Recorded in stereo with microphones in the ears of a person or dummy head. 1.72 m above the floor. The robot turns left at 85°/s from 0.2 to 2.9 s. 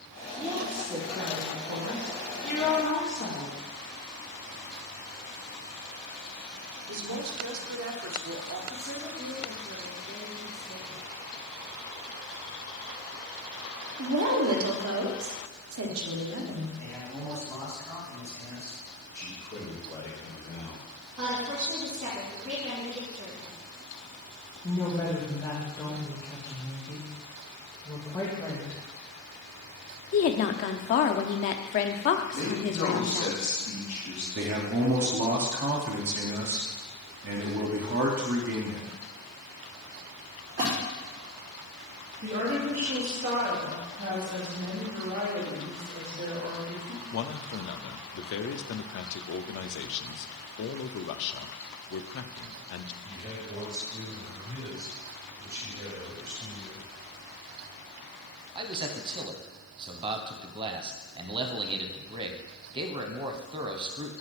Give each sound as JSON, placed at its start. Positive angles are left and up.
{"t": 0.4, "sound": "a woman speaking", "azimuth_deg": 0, "distance_m": 1.5}
{"t": 6.9, "sound": "a woman speaking", "side_deg": -80, "distance_m": 1.0}
{"t": 8.7, "sound": "a woman speaking", "side_deg": 15, "distance_m": 3.0}
{"t": 14.0, "sound": "a woman speaking", "side_deg": -80, "distance_m": 1.4}
{"t": 16.8, "sound": "a man speaking", "side_deg": 10, "distance_m": 4.0}
{"t": 19.1, "sound": "a man speaking", "side_deg": 30, "distance_m": 3.5}
{"t": 21.2, "sound": "a woman speaking", "side_deg": -30, "distance_m": 2.5}
{"t": 24.6, "sound": "a woman speaking", "side_deg": 15, "distance_m": 2.5}
{"t": 30.1, "sound": "a woman speaking", "side_deg": 40, "distance_m": 0.6}
{"t": 32.3, "sound": "a man speaking", "side_deg": 45, "distance_m": 2.5}
{"t": 34.4, "sound": "a man speaking", "side_deg": -50, "distance_m": 0.9}
{"t": 40.6, "sound": "a splash", "side_deg": -40, "distance_m": 3.5}
{"t": 42.2, "sound": "a woman speaking", "side_deg": -45, "distance_m": 2.5}
{"t": 47.1, "sound": "a man speaking", "side_deg": 60, "distance_m": 0.6}
{"t": 53.0, "sound": "a man speaking", "side_deg": -45, "distance_m": 4.0}
{"t": 58.5, "sound": "a man speaking", "side_deg": -30, "distance_m": 0.8}